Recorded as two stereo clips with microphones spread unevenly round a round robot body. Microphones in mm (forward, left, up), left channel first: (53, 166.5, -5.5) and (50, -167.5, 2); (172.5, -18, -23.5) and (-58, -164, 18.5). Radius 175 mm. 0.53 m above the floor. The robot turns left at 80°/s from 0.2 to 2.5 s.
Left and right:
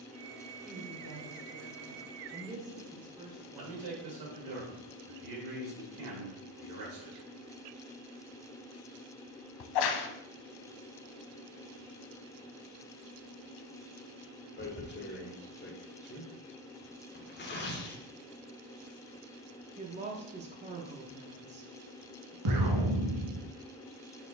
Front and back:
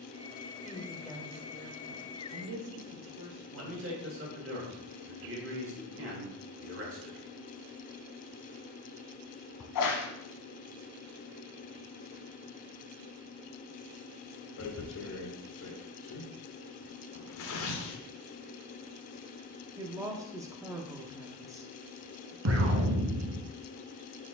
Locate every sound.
0.7 s a woman speaking: 20° right, 1.4 m; by 3.8 s 170° right, 1.4 m
3.6 s a man speaking: 110° right, 2.5 m
9.6 s a crack: 75° left, 0.7 m
14.6 s tearing paper: 35° left, 1.3 m
19.8 s a woman speaking: 65° right, 0.7 m
22.4 s an explosion: 120° right, 1.0 m